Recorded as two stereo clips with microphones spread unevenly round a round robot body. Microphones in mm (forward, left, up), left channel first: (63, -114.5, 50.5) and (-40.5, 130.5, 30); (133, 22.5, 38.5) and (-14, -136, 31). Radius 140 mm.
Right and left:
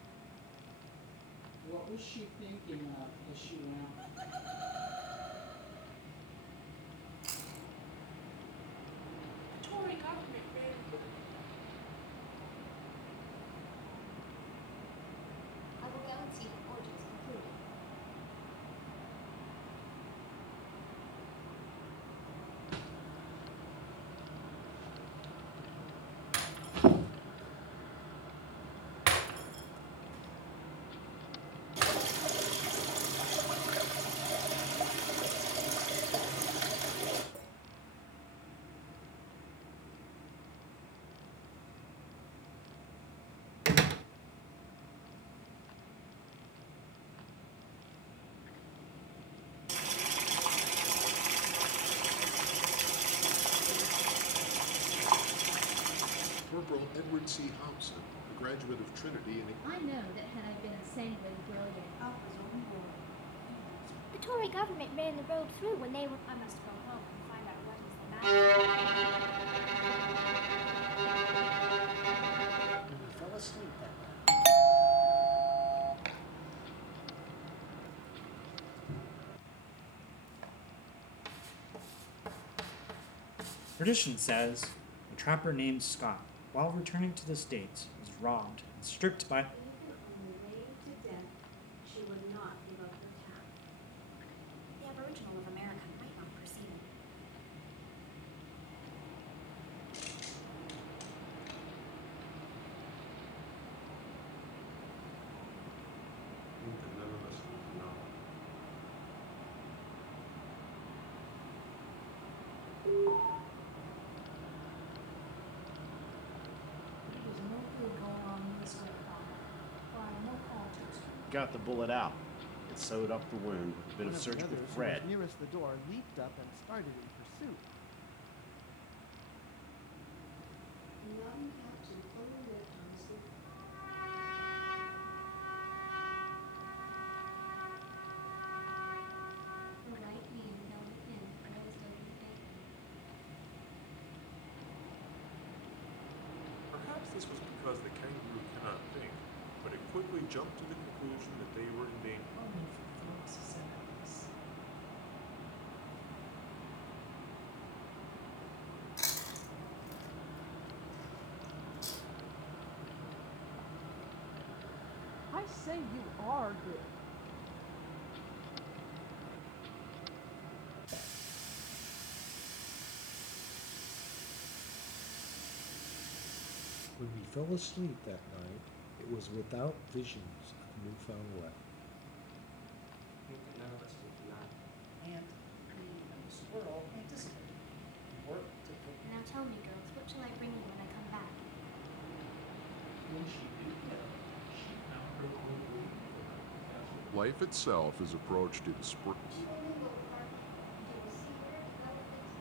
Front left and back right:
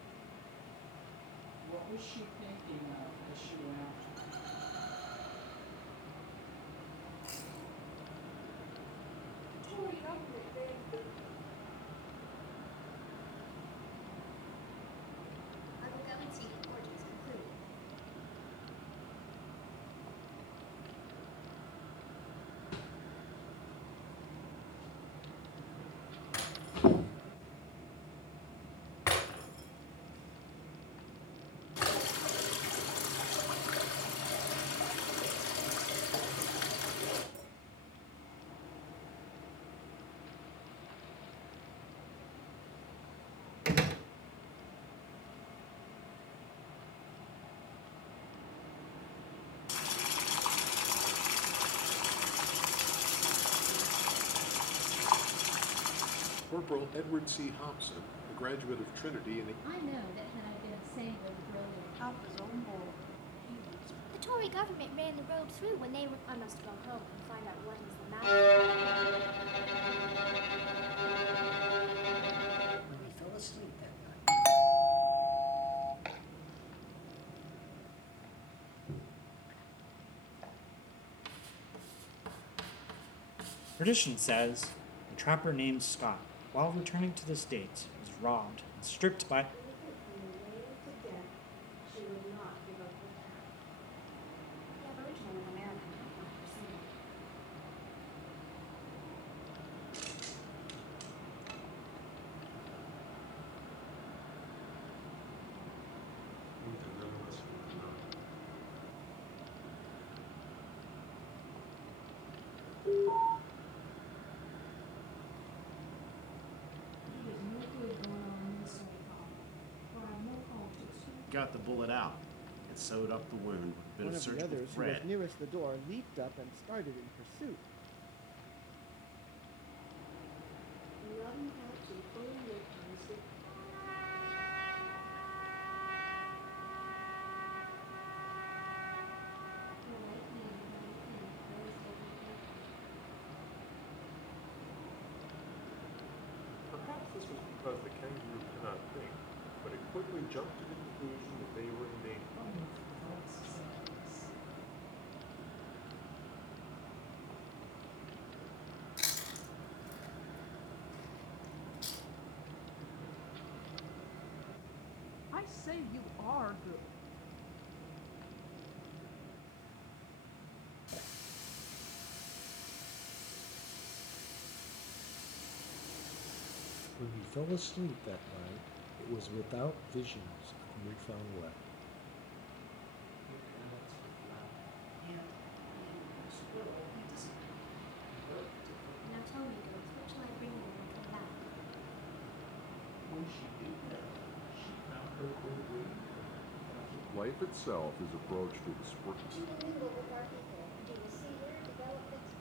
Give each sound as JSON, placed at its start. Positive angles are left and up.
{"t": 1.6, "sound": "a woman speaking", "azimuth_deg": -135, "distance_m": 8.5}
{"t": 4.0, "sound": "laughter", "azimuth_deg": -165, "distance_m": 4.0}
{"t": 7.2, "sound": "chewing", "azimuth_deg": 130, "distance_m": 4.0}
{"t": 9.5, "sound": "a woman speaking", "azimuth_deg": 125, "distance_m": 4.0}
{"t": 10.9, "sound": "dishes clattering", "azimuth_deg": -15, "distance_m": 5.0}
{"t": 15.8, "sound": "a woman speaking", "azimuth_deg": 5, "distance_m": 5.5}
{"t": 22.7, "sound": "a whoosh", "azimuth_deg": 80, "distance_m": 1.3}
{"t": 26.3, "sound": "breaking glass", "azimuth_deg": 125, "distance_m": 8.0}
{"t": 31.8, "sound": "dripping", "azimuth_deg": 45, "distance_m": 2.5}
{"t": 37.3, "sound": "a clink", "azimuth_deg": -160, "distance_m": 9.0}
{"t": 43.6, "sound": "a door slam", "azimuth_deg": 165, "distance_m": 0.7}
{"t": 49.7, "sound": "boiling", "azimuth_deg": 45, "distance_m": 1.2}
{"t": 56.5, "sound": "a man speaking", "azimuth_deg": -35, "distance_m": 1.7}
{"t": 59.6, "sound": "a woman speaking", "azimuth_deg": 170, "distance_m": 1.6}
{"t": 62.0, "sound": "a woman speaking", "azimuth_deg": -40, "distance_m": 4.5}
{"t": 64.1, "sound": "a woman speaking", "azimuth_deg": -155, "distance_m": 1.0}
{"t": 66.3, "sound": "a woman speaking", "azimuth_deg": -60, "distance_m": 3.0}
{"t": 68.2, "sound": "a violin", "azimuth_deg": 90, "distance_m": 1.6}
{"t": 72.9, "sound": "a man speaking", "azimuth_deg": 20, "distance_m": 2.5}
{"t": 74.3, "sound": "a doorbell", "azimuth_deg": 115, "distance_m": 0.8}
{"t": 76.0, "sound": "chopping", "azimuth_deg": 140, "distance_m": 3.0}
{"t": 81.2, "sound": "writing", "azimuth_deg": -170, "distance_m": 1.3}
{"t": 83.8, "sound": "a man speaking", "azimuth_deg": -10, "distance_m": 1.2}
{"t": 89.5, "sound": "a woman speaking", "azimuth_deg": 135, "distance_m": 3.5}
{"t": 94.8, "sound": "a woman speaking", "azimuth_deg": 140, "distance_m": 4.0}
{"t": 99.9, "sound": "crushing", "azimuth_deg": -125, "distance_m": 2.5}
{"t": 106.6, "sound": "a man speaking", "azimuth_deg": -165, "distance_m": 6.5}
{"t": 112.8, "sound": "an alarm", "azimuth_deg": 100, "distance_m": 6.5}
{"t": 117.1, "sound": "a woman speaking", "azimuth_deg": 110, "distance_m": 7.0}
{"t": 121.3, "sound": "a man speaking", "azimuth_deg": -160, "distance_m": 1.1}
{"t": 124.0, "sound": "a man speaking", "azimuth_deg": -80, "distance_m": 0.6}
{"t": 131.0, "sound": "a woman speaking", "azimuth_deg": -50, "distance_m": 3.5}
{"t": 133.4, "sound": "a trumpet", "azimuth_deg": -105, "distance_m": 6.0}
{"t": 139.8, "sound": "a woman speaking", "azimuth_deg": 170, "distance_m": 6.5}
{"t": 146.7, "sound": "a man speaking", "azimuth_deg": 130, "distance_m": 1.9}
{"t": 152.4, "sound": "a woman speaking", "azimuth_deg": 145, "distance_m": 4.5}
{"t": 159.0, "sound": "chewing", "azimuth_deg": 10, "distance_m": 3.0}
{"t": 165.3, "sound": "a woman speaking", "azimuth_deg": 40, "distance_m": 0.6}
{"t": 170.9, "sound": "a running tap", "azimuth_deg": 70, "distance_m": 3.0}
{"t": 177.0, "sound": "a man speaking", "azimuth_deg": -5, "distance_m": 0.7}
{"t": 183.3, "sound": "a man speaking", "azimuth_deg": -155, "distance_m": 9.5}
{"t": 185.0, "sound": "a man speaking", "azimuth_deg": -170, "distance_m": 5.5}
{"t": 189.0, "sound": "a woman speaking", "azimuth_deg": 90, "distance_m": 2.5}
{"t": 193.1, "sound": "a man speaking", "azimuth_deg": 135, "distance_m": 4.5}
{"t": 197.1, "sound": "a man speaking", "azimuth_deg": 130, "distance_m": 0.5}
{"t": 199.2, "sound": "a woman speaking", "azimuth_deg": -75, "distance_m": 4.5}